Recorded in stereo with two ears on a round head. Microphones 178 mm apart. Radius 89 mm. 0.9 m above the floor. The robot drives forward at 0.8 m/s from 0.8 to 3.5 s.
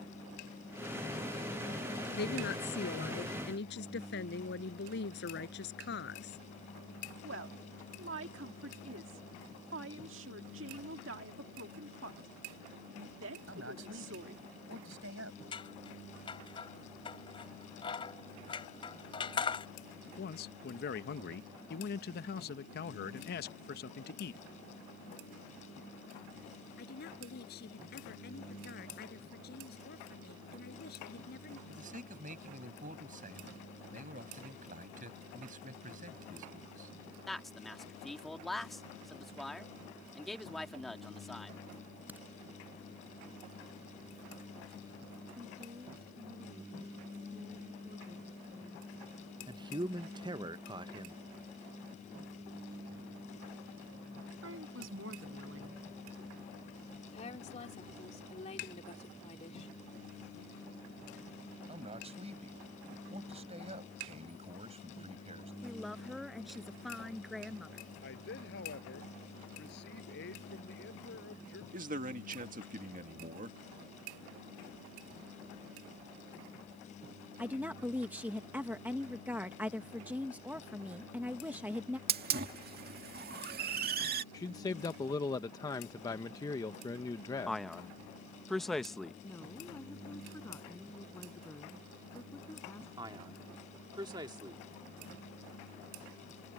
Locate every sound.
2.1 s a woman speaking: 55° left (ahead or behind)
7.2 s a woman speaking: 70° right (ahead or behind)
13.5 s a man speaking: 70° right (ahead or behind)
15.5 s scissors: 25° left (ahead or behind)
20.2 s a man speaking: 50° left (ahead or behind)
26.8 s a woman speaking: 55° left (ahead or behind)
31.7 s a man speaking: 45° right (ahead or behind)
37.3 s a man speaking: centre (ahead or behind)
42.1 s a crack: 10° right (ahead or behind)
45.4 s a woman speaking: 30° right (ahead or behind)
49.5 s a man speaking: 20° right (ahead or behind)
54.4 s a woman speaking: 70° right (ahead or behind)
57.1 s a woman speaking: 35° left (ahead or behind)
61.7 s a man speaking: 30° right (ahead or behind)
65.6 s a woman speaking: centre (ahead or behind)
68.0 s a man speaking: 60° left (ahead or behind)
71.7 s a man speaking: 40° right (ahead or behind)
77.4 s a woman speaking: 10° right (ahead or behind)
82.1 s a hiss: 50° right (ahead or behind)
84.3 s a man speaking: 20° left (ahead or behind)
87.5 s a man speaking: centre (ahead or behind)
89.2 s a woman speaking: 10° left (ahead or behind)
93.0 s a man speaking: 20° right (ahead or behind)